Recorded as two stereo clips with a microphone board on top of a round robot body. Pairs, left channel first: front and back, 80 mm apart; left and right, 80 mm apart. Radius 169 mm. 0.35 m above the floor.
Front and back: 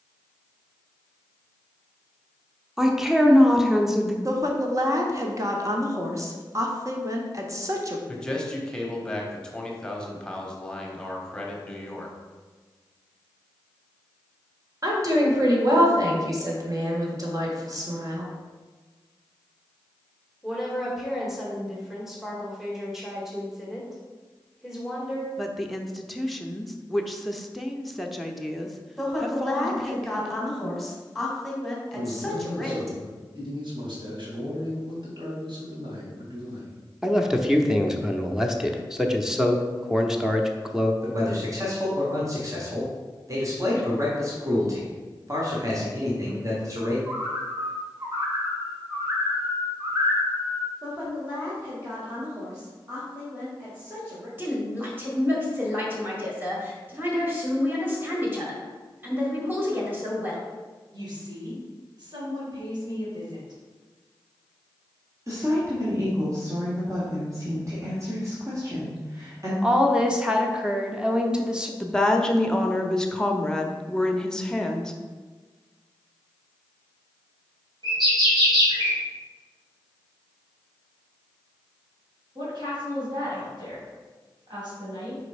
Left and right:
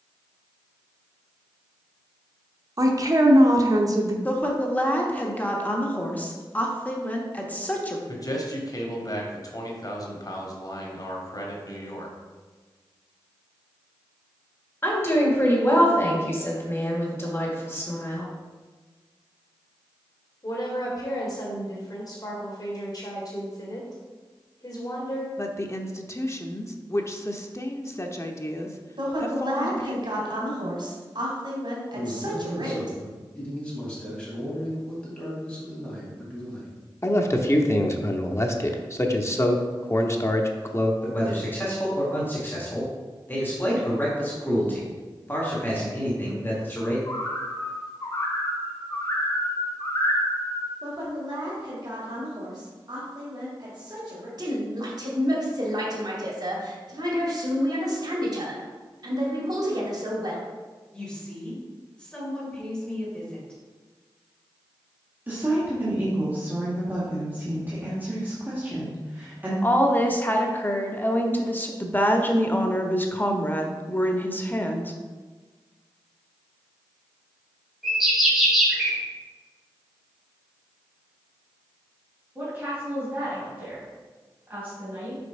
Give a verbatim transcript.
"I care not," answered the So when the lad had got on the horse, off they went at such a Suggest you cable back the twenty thousand pounds lying in our credit, New York. "I'm doing pretty well, thank you," said the man with a delightful smile. Whatever appearance of indifference Barkilphedro tried to exhibit, his wonder But the institutions which sustain such ideas So when have the fallen to lad had got pieces. on the horse, off they went at He was such a laughing rate. suddenly, eating his mustache and wondering what the darkness of the night would be like. I left a few things unmolested, such as soap, cornstarch, clothes. But whether successful or unsuccessful, they displayed a reckless cruelty, far surpassing anything that the charade. So when the lad had got on the horse, off they went at such a rate. Delighted, most delighted, my dear sir, to find how soon we understand each other, and that we pull together so well. You see, someone pays me a visit. The sight of an eagle soaring above him seemed to answer his question, and All this had occurred owing to the sur- the badge and the honor of his comrade were in his hands. What castle is that out there? asked the knight.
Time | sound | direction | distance
2.8 | a woman speaking | 95° right | 1.0 m
4.2 | a woman speaking | 155° left | 1.4 m
8.1 | a man speaking | 75° left | 1.5 m
14.8 | a woman speaking | 145° left | 2.0 m
20.4 | a woman speaking | 95° left | 1.8 m
25.4 | a woman speaking | 90° left | 1.0 m
29.0 | a woman speaking | 85° right | 2 m
31.9 | a man speaking | 165° left | 3 m
37.0 | a man speaking | 100° left | 1.0 m
41.0 | a man speaking | 150° left | 1.7 m
47.1 | a bird | 130° left | 1.9 m
50.8 | a woman speaking | 130° right | 2 m
54.4 | a woman speaking | 115° right | 2 m
60.9 | a woman speaking | 165° left | 3 m
65.3 | a woman speaking | 150° right | 1.8 m
69.6 | a woman speaking | 115° left | 1.1 m
71.8 | a woman speaking | 70° left | 1.0 m
77.8 | a bird | 175° right | 3 m
82.3 | a woman speaking | 155° right | 3 m